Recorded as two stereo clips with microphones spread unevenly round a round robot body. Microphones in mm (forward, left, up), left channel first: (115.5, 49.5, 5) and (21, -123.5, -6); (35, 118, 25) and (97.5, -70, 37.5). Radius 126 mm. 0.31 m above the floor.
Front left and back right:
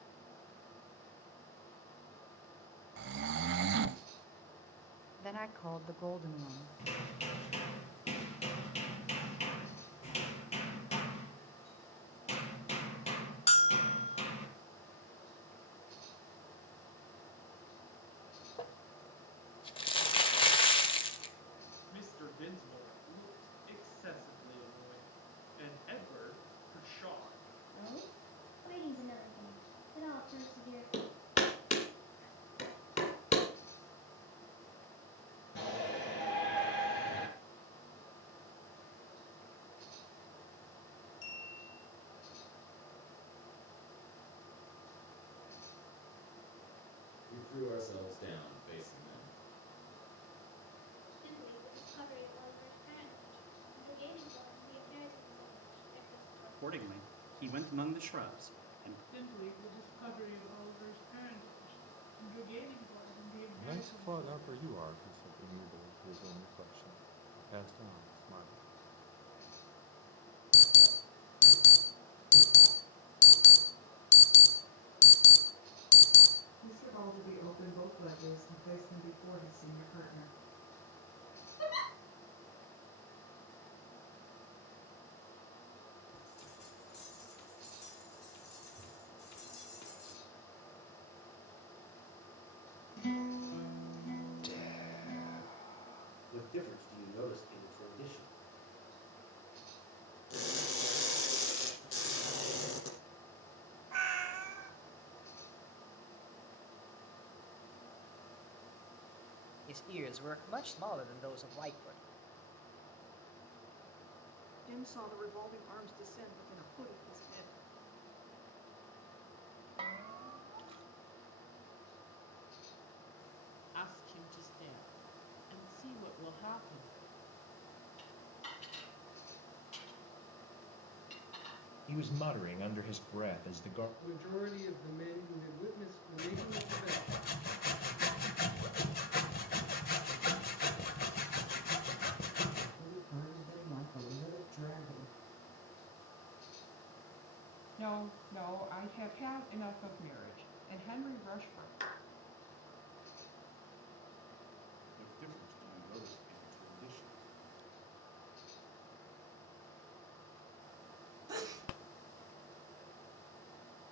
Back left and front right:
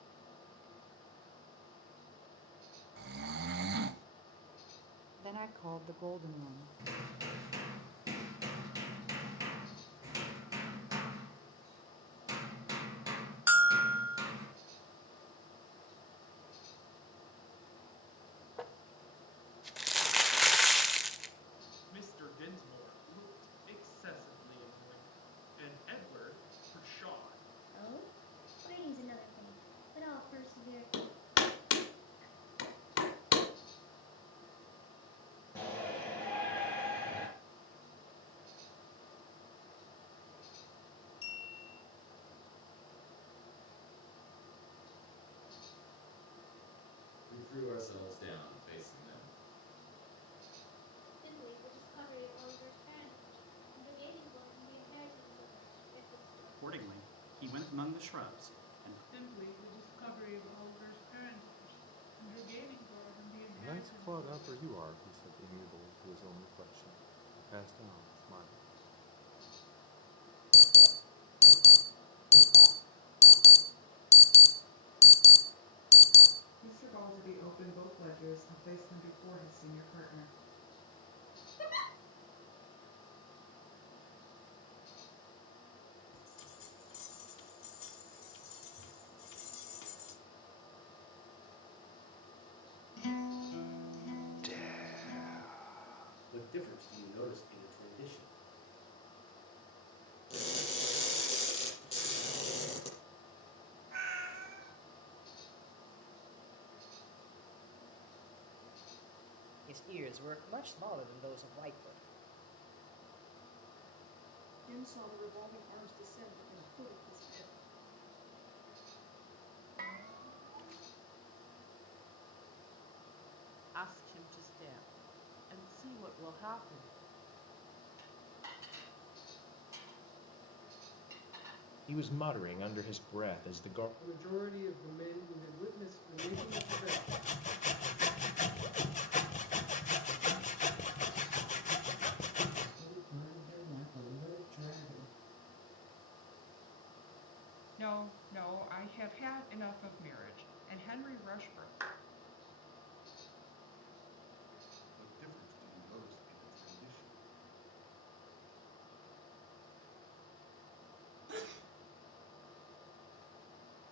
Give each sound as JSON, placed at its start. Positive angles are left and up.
{"t": 3.0, "sound": "snoring", "azimuth_deg": -110, "distance_m": 0.5}
{"t": 5.2, "sound": "a woman speaking", "azimuth_deg": -30, "distance_m": 1.0}
{"t": 6.8, "sound": "hammering", "azimuth_deg": 0, "distance_m": 5.5}
{"t": 13.5, "sound": "a bell", "azimuth_deg": 10, "distance_m": 1.0}
{"t": 18.6, "sound": "crumpling", "azimuth_deg": 25, "distance_m": 1.6}
{"t": 21.9, "sound": "a woman speaking", "azimuth_deg": 95, "distance_m": 3.0}
{"t": 27.7, "sound": "a woman speaking", "azimuth_deg": 115, "distance_m": 2.0}
{"t": 30.9, "sound": "hammering", "azimuth_deg": 125, "distance_m": 2.0}
{"t": 35.5, "sound": "a shout", "azimuth_deg": 35, "distance_m": 7.0}
{"t": 41.2, "sound": "a clink", "azimuth_deg": 95, "distance_m": 4.5}
{"t": 47.3, "sound": "a man speaking", "azimuth_deg": 105, "distance_m": 5.0}
{"t": 51.2, "sound": "a woman speaking", "azimuth_deg": 40, "distance_m": 9.0}
{"t": 56.6, "sound": "a man speaking", "azimuth_deg": -75, "distance_m": 2.5}
{"t": 59.1, "sound": "a woman speaking", "azimuth_deg": 75, "distance_m": 5.5}
{"t": 63.6, "sound": "a man speaking", "azimuth_deg": -125, "distance_m": 0.9}
{"t": 70.5, "sound": "an alarm", "azimuth_deg": 60, "distance_m": 1.6}
{"t": 76.6, "sound": "a woman speaking", "azimuth_deg": 65, "distance_m": 7.0}
{"t": 81.6, "sound": "a giggle", "azimuth_deg": 60, "distance_m": 5.0}
{"t": 86.1, "sound": "a bell", "azimuth_deg": 115, "distance_m": 2.5}
{"t": 93.0, "sound": "a guitar", "azimuth_deg": 120, "distance_m": 3.5}
{"t": 94.4, "sound": "whispering", "azimuth_deg": 50, "distance_m": 1.5}
{"t": 96.3, "sound": "a man speaking", "azimuth_deg": 90, "distance_m": 8.0}
{"t": 100.3, "sound": "crushing", "azimuth_deg": 50, "distance_m": 8.0}
{"t": 103.9, "sound": "a cat meowing", "azimuth_deg": -125, "distance_m": 1.4}
{"t": 109.7, "sound": "a man speaking", "azimuth_deg": -25, "distance_m": 1.8}
{"t": 114.7, "sound": "a woman speaking", "azimuth_deg": -25, "distance_m": 3.5}
{"t": 119.8, "sound": "a bell", "azimuth_deg": -75, "distance_m": 1.8}
{"t": 123.7, "sound": "a woman speaking", "azimuth_deg": 10, "distance_m": 2.0}
{"t": 128.0, "sound": "dishes clattering", "azimuth_deg": 5, "distance_m": 6.5}
{"t": 131.9, "sound": "a man speaking", "azimuth_deg": 100, "distance_m": 1.3}
{"t": 134.0, "sound": "a woman speaking", "azimuth_deg": 35, "distance_m": 5.0}
{"t": 136.2, "sound": "sawing", "azimuth_deg": 85, "distance_m": 1.6}
{"t": 142.8, "sound": "a woman speaking", "azimuth_deg": -10, "distance_m": 7.5}
{"t": 147.8, "sound": "a woman speaking", "azimuth_deg": 135, "distance_m": 2.0}
{"t": 151.8, "sound": "a clap", "azimuth_deg": 10, "distance_m": 4.0}
{"t": 155.0, "sound": "a man speaking", "azimuth_deg": -70, "distance_m": 3.0}
{"t": 161.3, "sound": "a sneeze", "azimuth_deg": -50, "distance_m": 3.0}